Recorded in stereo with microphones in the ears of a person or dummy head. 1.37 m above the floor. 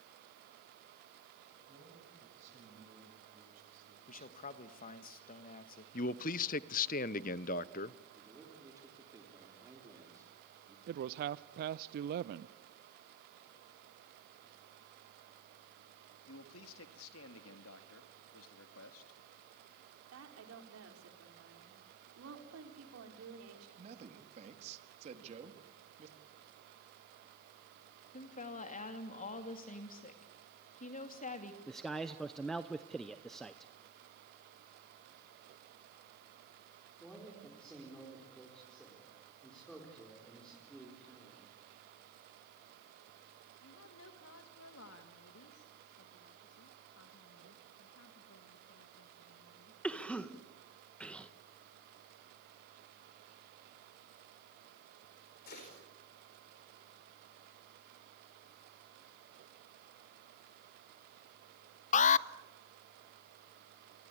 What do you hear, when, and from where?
1.7 s a man speaking: 45° right (ahead or behind), 9 m; by 4.0 s 55° right (ahead or behind), 8.5 m
4.1 s a man speaking: 45° left (ahead or behind), 1.5 m
5.9 s a man speaking: 40° left (ahead or behind), 0.7 m
8.1 s a man speaking: 15° right (ahead or behind), 4 m
10.9 s a man speaking: 55° right (ahead or behind), 0.6 m
16.3 s a man speaking: 80° left, 2 m
20.1 s a woman speaking: 75° right (ahead or behind), 4.5 m
23.8 s a man speaking: 40° right (ahead or behind), 2 m
28.1 s a woman speaking: 45° left (ahead or behind), 2.5 m
31.7 s a man speaking: 5° right (ahead or behind), 0.7 m
37.0 s a man speaking: centre (ahead or behind), 5 m
43.6 s a woman speaking: 80° left, 1.9 m
49.8 s a cough: 10° left (ahead or behind), 1.4 m
55.5 s a gunshot: 55° left (ahead or behind), 5 m
61.9 s an alarm: 40° left (ahead or behind), 0.6 m